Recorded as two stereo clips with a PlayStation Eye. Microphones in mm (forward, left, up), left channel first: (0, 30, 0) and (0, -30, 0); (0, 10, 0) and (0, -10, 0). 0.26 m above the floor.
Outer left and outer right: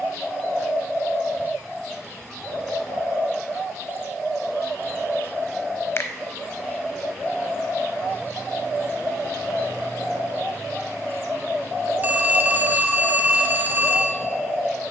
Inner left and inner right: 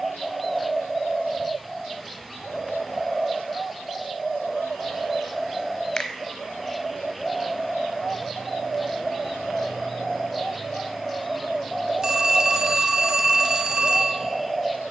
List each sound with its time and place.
6.0 s a finger snap: 40° left (ahead or behind), 0.9 m
12.0 s a phone ringing: 30° right (ahead or behind), 1.1 m